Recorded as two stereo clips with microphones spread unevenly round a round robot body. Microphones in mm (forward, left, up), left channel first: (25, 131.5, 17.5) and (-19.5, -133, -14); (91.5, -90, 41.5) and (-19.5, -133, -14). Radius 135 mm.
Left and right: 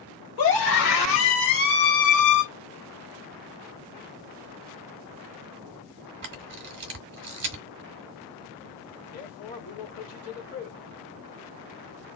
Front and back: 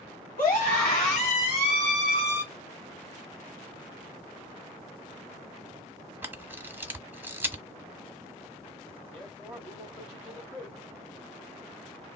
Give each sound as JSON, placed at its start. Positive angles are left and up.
{"t": 0.4, "sound": "a scream", "azimuth_deg": 45, "distance_m": 1.8}
{"t": 6.2, "sound": "a camera shutter", "azimuth_deg": -115, "distance_m": 0.8}
{"t": 9.1, "sound": "a man speaking", "azimuth_deg": 130, "distance_m": 1.0}